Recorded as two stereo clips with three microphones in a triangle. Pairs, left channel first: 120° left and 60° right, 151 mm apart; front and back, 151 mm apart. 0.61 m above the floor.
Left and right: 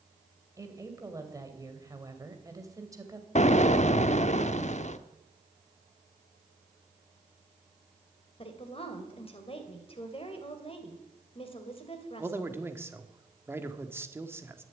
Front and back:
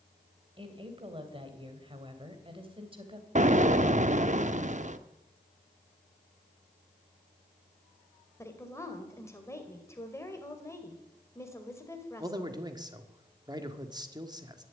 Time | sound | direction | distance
0.6 | a woman speaking | 130° right | 3 m
3.4 | an explosion | 150° left | 0.8 m
8.4 | a woman speaking | 70° left | 2.5 m
12.2 | a man speaking | 130° right | 1.7 m